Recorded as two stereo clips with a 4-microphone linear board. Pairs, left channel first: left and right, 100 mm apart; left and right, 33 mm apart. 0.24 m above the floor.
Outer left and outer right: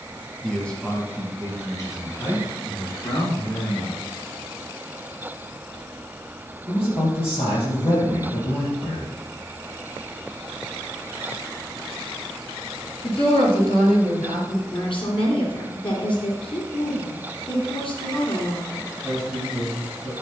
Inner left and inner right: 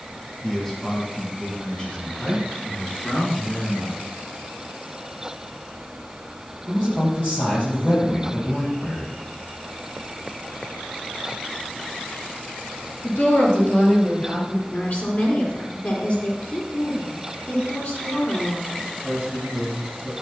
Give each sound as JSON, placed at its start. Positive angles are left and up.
{"t": 0.4, "sound": "a man speaking", "side_deg": 5, "distance_m": 2.0}
{"t": 6.7, "sound": "a man speaking", "side_deg": 65, "distance_m": 6.5}
{"t": 13.0, "sound": "a woman speaking", "side_deg": 70, "distance_m": 4.0}
{"t": 14.7, "sound": "a woman speaking", "side_deg": 55, "distance_m": 3.5}
{"t": 19.0, "sound": "a man speaking", "side_deg": 5, "distance_m": 5.0}